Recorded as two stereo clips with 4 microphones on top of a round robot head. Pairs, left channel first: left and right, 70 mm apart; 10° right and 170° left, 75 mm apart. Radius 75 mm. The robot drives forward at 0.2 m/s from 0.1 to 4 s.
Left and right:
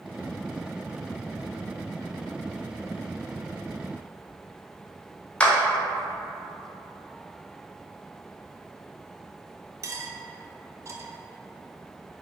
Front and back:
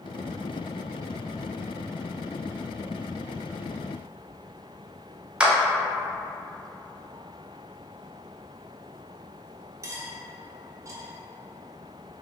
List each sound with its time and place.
5.4 s a clap: 125° left, 0.9 m
9.8 s cutlery clinking: 140° right, 0.6 m